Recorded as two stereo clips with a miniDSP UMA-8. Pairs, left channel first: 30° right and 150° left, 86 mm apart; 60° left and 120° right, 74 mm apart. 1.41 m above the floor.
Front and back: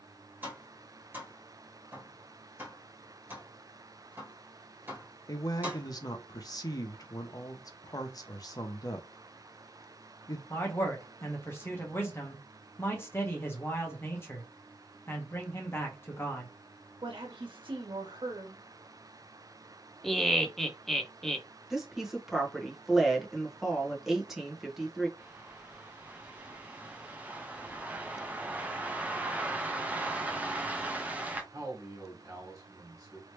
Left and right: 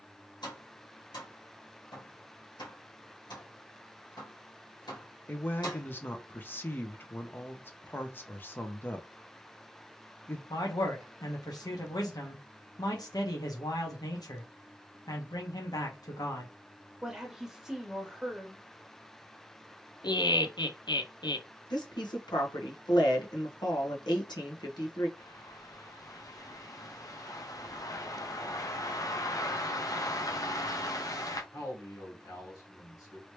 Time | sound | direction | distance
0.4 | tapping | 80° left | 1.7 m
5.3 | a man speaking | straight ahead | 0.6 m
10.5 | a man speaking | 30° left | 1.2 m
17.0 | a woman speaking | 160° left | 1.1 m
20.0 | laughter | 55° left | 0.8 m
21.7 | a woman speaking | 65° left | 1.2 m
25.2 | a bird | 80° left | 0.8 m
31.5 | a man speaking | 100° left | 1.9 m